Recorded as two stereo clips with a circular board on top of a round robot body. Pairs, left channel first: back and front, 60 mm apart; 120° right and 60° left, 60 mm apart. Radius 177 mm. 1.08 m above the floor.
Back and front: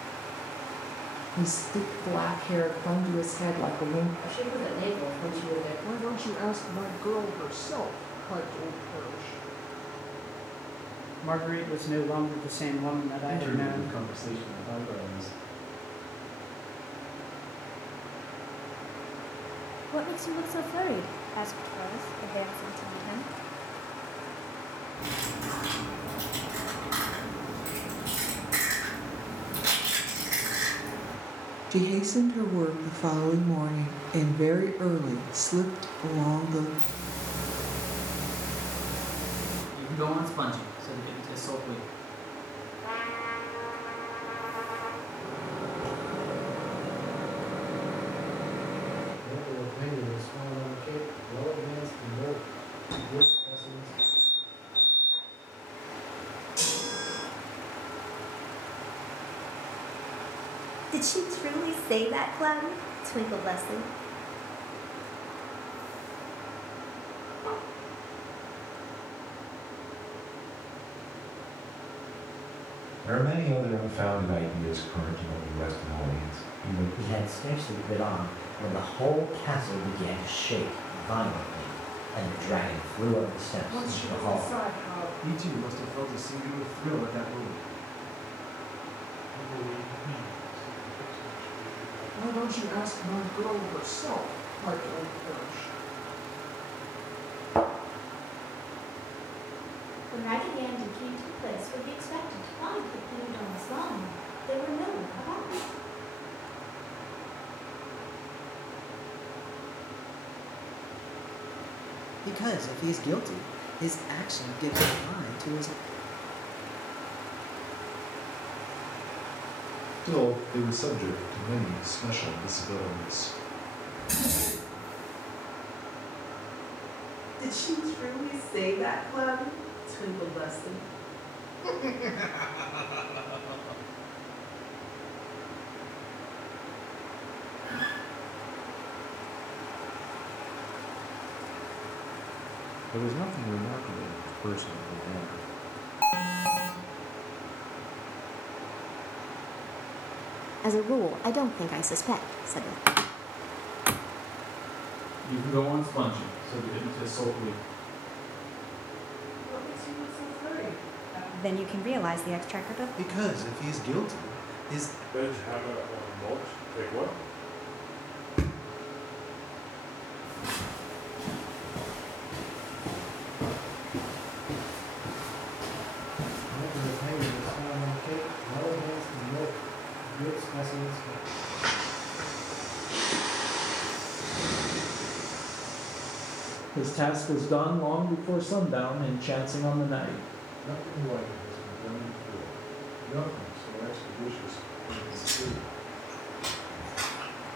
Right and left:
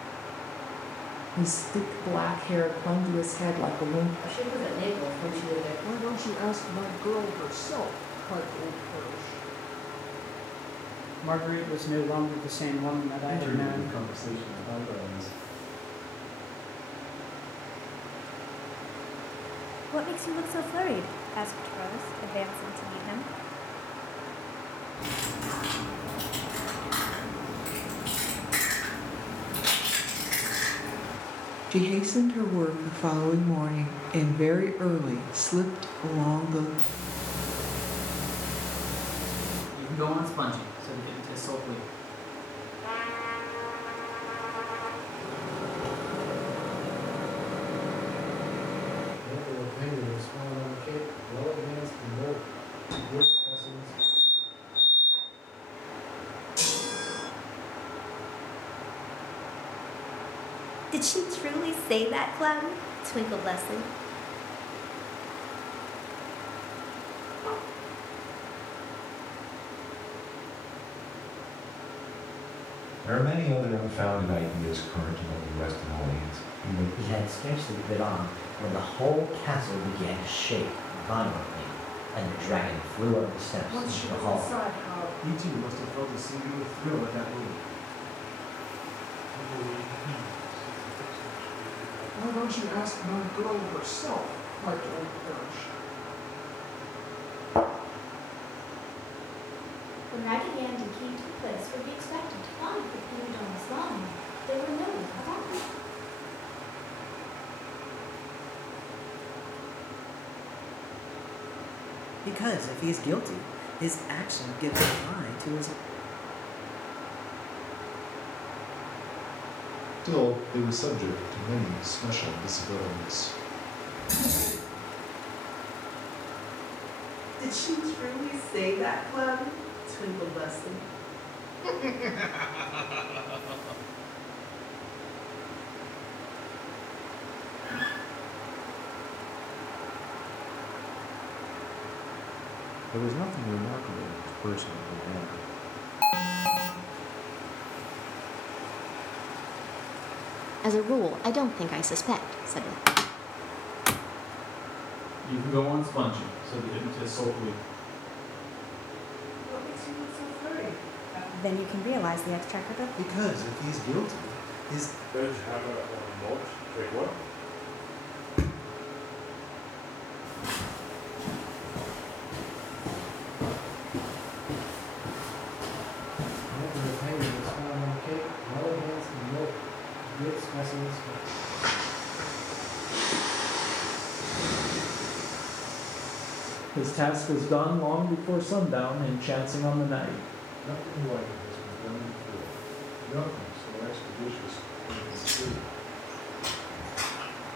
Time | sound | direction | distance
1.4 | a woman speaking | 160° right | 0.8 m
4.2 | a woman speaking | 170° right | 3 m
5.8 | a woman speaking | 115° right | 0.7 m
11.2 | a man speaking | 130° right | 1.3 m
13.3 | a man speaking | 110° right | 2 m
19.9 | a woman speaking | 170° right | 0.6 m
25.0 | cutlery clinking | 40° right | 2.0 m
31.7 | a woman speaking | 10° right | 0.8 m
36.8 | a hiss | 175° right | 3 m
39.7 | a man speaking | 15° left | 2 m
42.8 | a trumpet | 175° left | 3.5 m
45.1 | a microwave | 45° right | 2.5 m
49.2 | a man speaking | 165° right | 3.5 m
52.9 | a fire alarm | 145° right | 1.9 m
56.6 | a chime | 155° right | 3 m
60.9 | a woman speaking | 25° right | 1.1 m
67.4 | a thud | 175° left | 4 m
73.0 | a man speaking | 35° right | 3 m
77.0 | a man speaking | 165° left | 1.4 m
83.7 | a woman speaking | straight behind | 4 m
85.2 | a man speaking | 30° left | 1.2 m
89.3 | a man speaking | 150° right | 4 m
92.2 | a woman speaking | 30° right | 2.5 m
97.5 | a thud | 105° left | 1.1 m
100.1 | a woman speaking | 135° right | 2.5 m
105.5 | a snare drum | 15° left | 1.0 m
112.2 | a man speaking | 175° right | 0.7 m
114.7 | a door slam | 20° left | 2 m
120.0 | a man speaking | 135° right | 1.9 m
124.0 | a zipper | 95° right | 2 m
127.4 | a woman speaking | 165° right | 3.5 m
131.6 | laughter | 170° left | 1.3 m
137.6 | a guitar | 10° right | 1.1 m
142.9 | a man speaking | 150° right | 0.8 m
146.0 | an alarm | 175° right | 1.1 m
150.6 | a woman speaking | 175° left | 0.6 m
152.9 | a cupboard door | 30° right | 0.5 m
155.2 | a man speaking | 170° right | 3.5 m
159.5 | a woman speaking | 160° right | 4 m
161.3 | a woman speaking | 85° right | 0.5 m
163.0 | a man speaking | 90° right | 1.3 m
165.1 | hammering | 25° left | 0.7 m
170.2 | footsteps | 55° right | 1.9 m
176.5 | a man speaking | straight behind | 3.5 m
181.2 | breathing | 75° right | 1.1 m
186.8 | a man speaking | 165° right | 0.8 m
190.6 | a man speaking | 25° right | 3 m
194.9 | footsteps | 160° left | 1.7 m